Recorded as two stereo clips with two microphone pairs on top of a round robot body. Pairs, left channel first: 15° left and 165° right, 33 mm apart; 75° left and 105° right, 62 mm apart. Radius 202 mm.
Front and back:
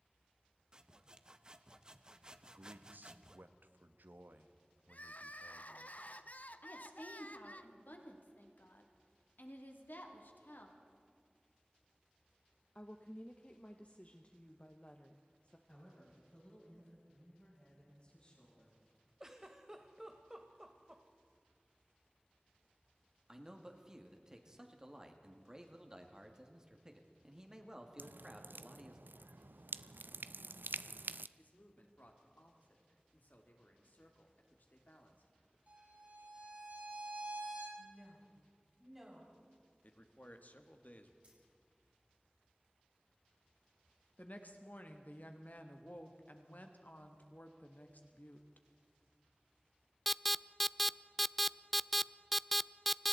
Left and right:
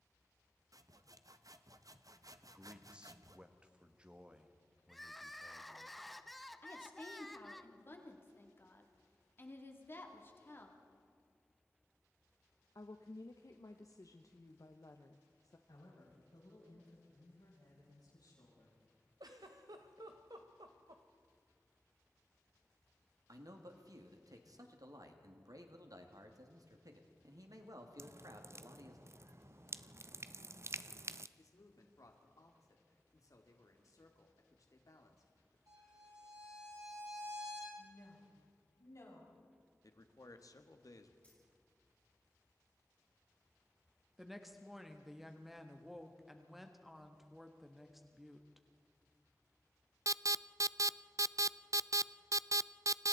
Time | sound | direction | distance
0.7 | sawing | 100° right | 1.3 m
2.4 | a man speaking | straight behind | 1.7 m
4.9 | crying | 15° right | 1.2 m
6.6 | a woman speaking | 20° left | 3 m
12.8 | a woman speaking | 60° left | 1.3 m
15.7 | a man speaking | 70° left | 6 m
19.2 | a giggle | 90° right | 0.8 m
23.3 | a man speaking | 95° right | 2 m
28.0 | dripping | 150° right | 0.5 m
31.4 | a woman speaking | 45° left | 2.5 m
35.7 | a violin | 130° right | 7 m
37.8 | a woman speaking | 115° left | 6 m
39.8 | a man speaking | 50° left | 1.8 m
41.2 | keys jangling | 140° left | 5.5 m
44.2 | a woman speaking | 20° right | 1.6 m
50.1 | an alarm | 75° right | 0.5 m